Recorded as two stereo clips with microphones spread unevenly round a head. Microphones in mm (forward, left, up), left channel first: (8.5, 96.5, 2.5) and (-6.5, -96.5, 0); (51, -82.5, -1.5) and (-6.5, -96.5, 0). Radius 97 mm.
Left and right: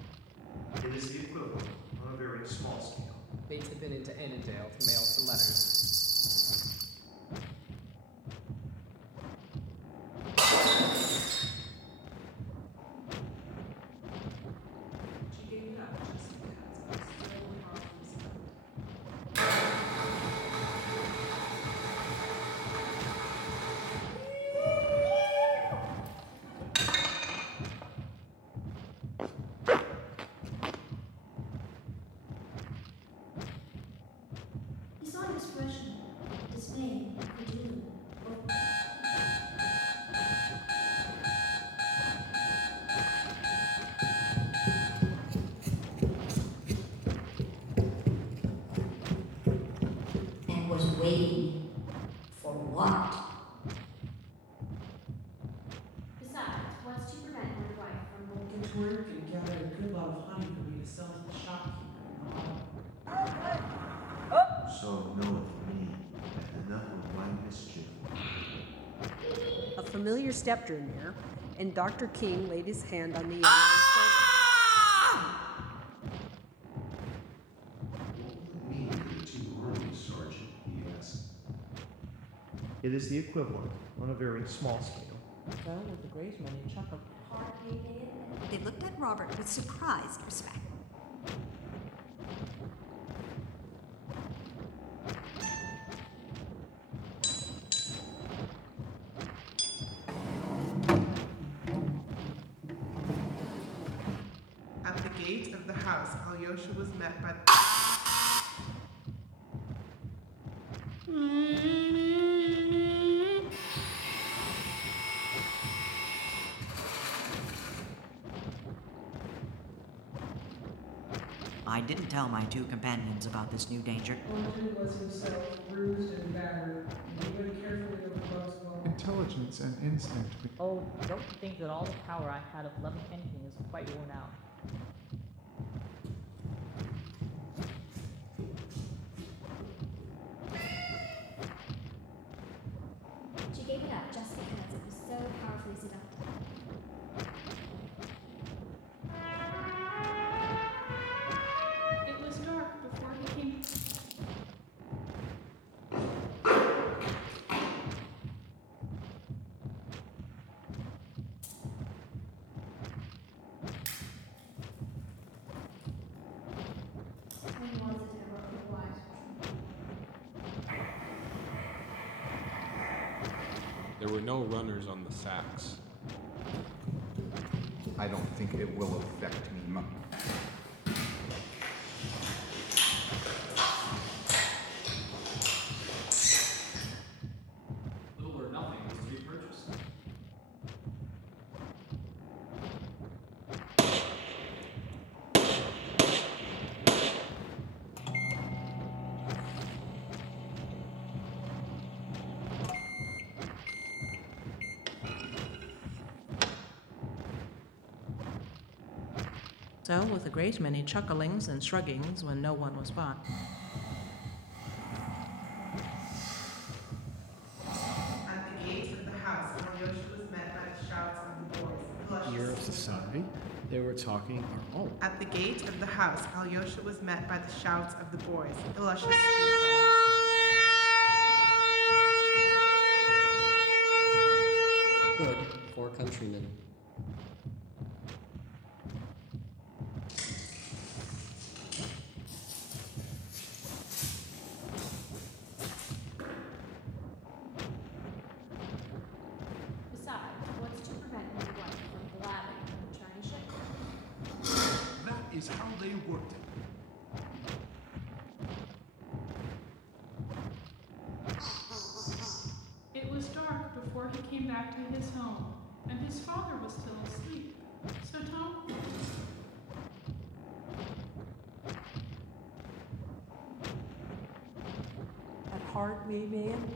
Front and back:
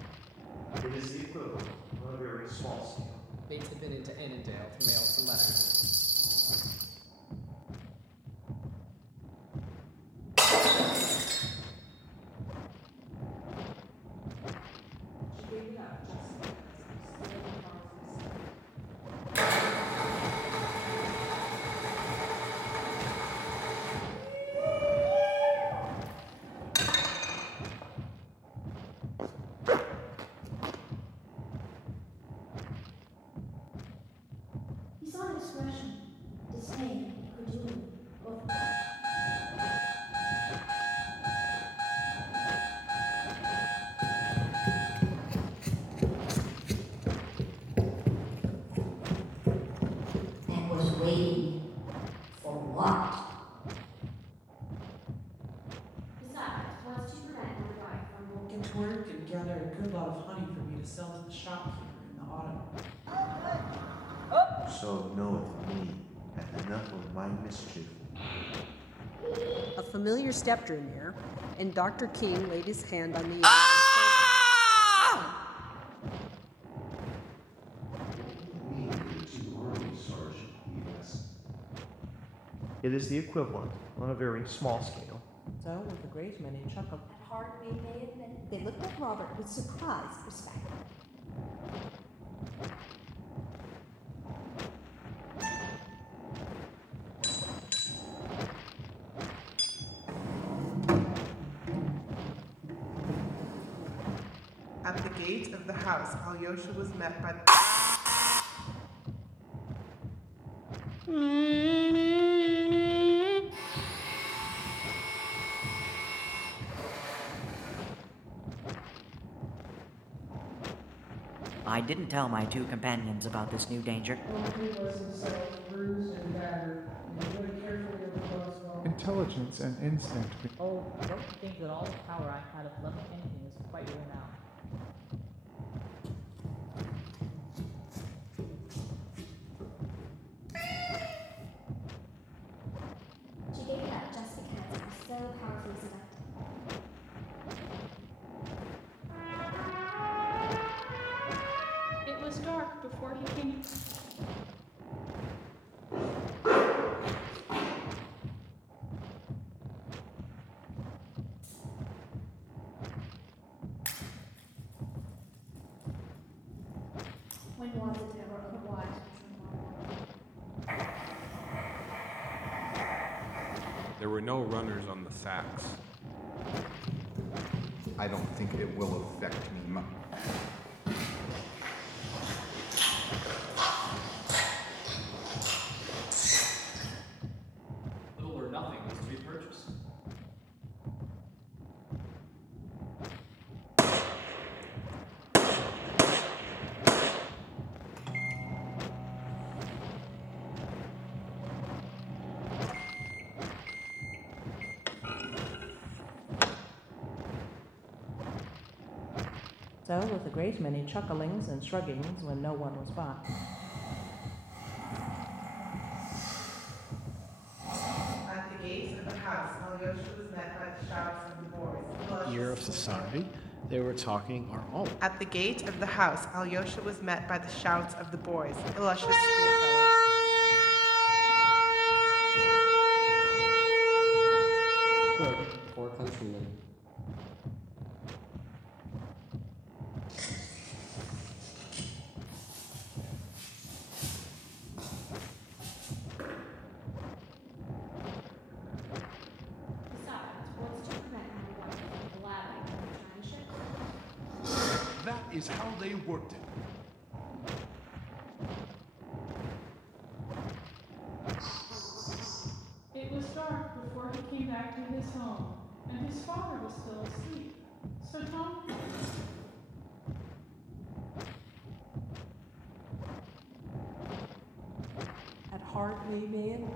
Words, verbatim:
It is the equivalent on a very small scale. Bates had been into Annandale to mail some letters. So knoweth me, and enough of my mischief. A familiar step drew near, and Doctor King laid his hand on the young ah! man's shoulder. Sergeant, he asked. It is the equivalent on a very small scale. So with a great many chuckles. Hardly they admit. They looked at Robert with surprised respect. At the gate of the house, Alyosha was met by the... I didn't tell my two companions about this new danger. Intelligence and instinct. Oh, don't think that all the power I had of leveling anything is quite worn out. She gave it up just because it was so powerfully seductive. It was dark before he came. When was it ever otherwise? There were no runners on the sacks. I don't think it will affect me much. Little or nothing is to be purchased. So, with a great many chucklings and shruggings when no one was by. At the gate of the house, Alyosha was met by the shouts of the boys. Year of society, they were talking our own. At the gate of the house, Alyosha was met by the shouts of the boys, illustrious schoolfellows. Good, four countrymen. Is how they worked it. It was dark before he came back to his home, and his father was still asleep. So Tom... At heart we may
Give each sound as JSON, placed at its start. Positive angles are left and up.
{"t": 0.8, "sound": "a man speaking", "azimuth_deg": 85, "distance_m": 5.0}
{"t": 3.5, "sound": "a man speaking", "azimuth_deg": -170, "distance_m": 1.8}
{"t": 4.8, "sound": "a bell", "azimuth_deg": -150, "distance_m": 1.0}
{"t": 10.4, "sound": "breaking glass", "azimuth_deg": -80, "distance_m": 7.5}
{"t": 15.3, "sound": "a woman speaking", "azimuth_deg": 75, "distance_m": 5.0}
{"t": 19.4, "sound": "a drill", "azimuth_deg": -110, "distance_m": 6.5}
{"t": 24.1, "sound": "a shout", "azimuth_deg": 155, "distance_m": 3.0}
{"t": 26.8, "sound": "dishes clattering", "azimuth_deg": -10, "distance_m": 3.0}
{"t": 29.2, "sound": "a zipper", "azimuth_deg": 180, "distance_m": 0.6}
{"t": 35.0, "sound": "a woman speaking", "azimuth_deg": 110, "distance_m": 6.5}
{"t": 38.5, "sound": "an alarm clock", "azimuth_deg": 50, "distance_m": 1.7}
{"t": 44.0, "sound": "running footsteps", "azimuth_deg": -25, "distance_m": 2.5}
{"t": 50.5, "sound": "a woman speaking", "azimuth_deg": 145, "distance_m": 6.5}
{"t": 56.2, "sound": "a woman speaking", "azimuth_deg": 160, "distance_m": 5.5}
{"t": 58.5, "sound": "a woman speaking", "azimuth_deg": -75, "distance_m": 4.5}
{"t": 63.1, "sound": "a shout", "azimuth_deg": -175, "distance_m": 1.0}
{"t": 64.6, "sound": "a man speaking", "azimuth_deg": -85, "distance_m": 2.0}
{"t": 68.2, "sound": "a child speaking", "azimuth_deg": 90, "distance_m": 3.0}
{"t": 69.8, "sound": "a woman speaking", "azimuth_deg": -15, "distance_m": 0.7}
{"t": 73.4, "sound": "a scream", "azimuth_deg": -65, "distance_m": 1.0}
{"t": 78.2, "sound": "a man speaking", "azimuth_deg": 100, "distance_m": 4.5}
{"t": 82.8, "sound": "a man speaking", "azimuth_deg": -50, "distance_m": 0.8}
{"t": 85.6, "sound": "a woman speaking", "azimuth_deg": -30, "distance_m": 1.0}
{"t": 87.1, "sound": "a woman speaking", "azimuth_deg": -65, "distance_m": 6.5}
{"t": 88.5, "sound": "a woman speaking", "azimuth_deg": 65, "distance_m": 1.1}
{"t": 95.4, "sound": "a guitar", "azimuth_deg": -105, "distance_m": 7.5}
{"t": 97.2, "sound": "tapping", "azimuth_deg": 50, "distance_m": 1.3}
{"t": 100.1, "sound": "a sliding door", "azimuth_deg": 175, "distance_m": 0.8}
{"t": 104.8, "sound": "a woman speaking", "azimuth_deg": -125, "distance_m": 2.0}
{"t": 107.5, "sound": "a drill", "azimuth_deg": -115, "distance_m": 0.7}
{"t": 111.1, "sound": "singing", "azimuth_deg": -65, "distance_m": 0.7}
{"t": 113.5, "sound": "a blender", "azimuth_deg": 135, "distance_m": 9.0}
{"t": 116.6, "sound": "a sliding door", "azimuth_deg": 100, "distance_m": 1.2}
{"t": 121.7, "sound": "a man speaking", "azimuth_deg": -105, "distance_m": 0.9}
{"t": 124.3, "sound": "a woman speaking", "azimuth_deg": 130, "distance_m": 9.0}
{"t": 128.8, "sound": "a man speaking", "azimuth_deg": -105, "distance_m": 0.8}
{"t": 130.6, "sound": "a man speaking", "azimuth_deg": 180, "distance_m": 0.8}
{"t": 136.0, "sound": "running footsteps", "azimuth_deg": -70, "distance_m": 3.0}
{"t": 140.5, "sound": "a cat meowing", "azimuth_deg": -75, "distance_m": 3.5}
{"t": 143.5, "sound": "a woman speaking", "azimuth_deg": 35, "distance_m": 1.7}
{"t": 149.1, "sound": "a trumpet", "azimuth_deg": 145, "distance_m": 5.5}
{"t": 152.1, "sound": "a woman speaking", "azimuth_deg": -65, "distance_m": 3.5}
{"t": 153.6, "sound": "crumpling", "azimuth_deg": 45, "distance_m": 1.1}
{"t": 155.9, "sound": "a zipper", "azimuth_deg": 90, "distance_m": 8.5}
{"t": 161.4, "sound": "keys jangling", "azimuth_deg": 85, "distance_m": 2.5}
{"t": 163.8, "sound": "a pop", "azimuth_deg": -45, "distance_m": 6.0}
{"t": 167.6, "sound": "a woman speaking", "azimuth_deg": -80, "distance_m": 4.5}
{"t": 170.7, "sound": "writing", "azimuth_deg": -80, "distance_m": 8.0}
{"t": 174.0, "sound": "a man speaking", "azimuth_deg": -140, "distance_m": 0.7}
{"t": 176.5, "sound": "running footsteps", "azimuth_deg": -145, "distance_m": 3.0}
{"t": 178.0, "sound": "a man speaking", "azimuth_deg": -20, "distance_m": 1.9}
{"t": 180.0, "sound": "footsteps", "azimuth_deg": 120, "distance_m": 3.5}
{"t": 181.3, "sound": "chewing", "azimuth_deg": 145, "distance_m": 5.5}
{"t": 188.2, "sound": "a man speaking", "azimuth_deg": -95, "distance_m": 8.0}
{"t": 193.8, "sound": "a gunshot", "azimuth_deg": -145, "distance_m": 0.6}
{"t": 198.0, "sound": "a microwave", "azimuth_deg": 120, "distance_m": 0.7}
{"t": 204.9, "sound": "a clunk", "azimuth_deg": -40, "distance_m": 0.6}
{"t": 209.8, "sound": "a woman speaking", "azimuth_deg": 85, "distance_m": 0.6}
{"t": 213.2, "sound": "snoring", "azimuth_deg": -120, "distance_m": 4.5}
{"t": 218.3, "sound": "a woman speaking", "azimuth_deg": 115, "distance_m": 8.5}
{"t": 222.1, "sound": "a man speaking", "azimuth_deg": -95, "distance_m": 0.8}
{"t": 225.0, "sound": "a woman speaking", "azimuth_deg": -65, "distance_m": 1.3}
{"t": 229.0, "sound": "a siren", "azimuth_deg": -145, "distance_m": 2.0}
{"t": 235.2, "sound": "a man speaking", "azimuth_deg": 130, "distance_m": 1.2}
{"t": 240.1, "sound": "a bird", "azimuth_deg": 100, "distance_m": 8.0}
{"t": 242.3, "sound": "running footsteps", "azimuth_deg": 130, "distance_m": 3.0}
{"t": 246.2, "sound": "a dropped coin", "azimuth_deg": -100, "distance_m": 7.0}
{"t": 249.9, "sound": "a woman speaking", "azimuth_deg": 160, "distance_m": 2.5}
{"t": 253.5, "sound": "sawing", "azimuth_deg": 95, "distance_m": 3.0}
{"t": 255.0, "sound": "a man speaking", "azimuth_deg": -90, "distance_m": 1.5}
{"t": 261.4, "sound": "laughter", "azimuth_deg": 175, "distance_m": 2.5}
{"t": 262.9, "sound": "a woman speaking", "azimuth_deg": 65, "distance_m": 3.5}
{"t": 268.7, "sound": "a drawer", "azimuth_deg": -45, "distance_m": 5.0}
{"t": 275.5, "sound": "a woman speaking", "azimuth_deg": -170, "distance_m": 1.3}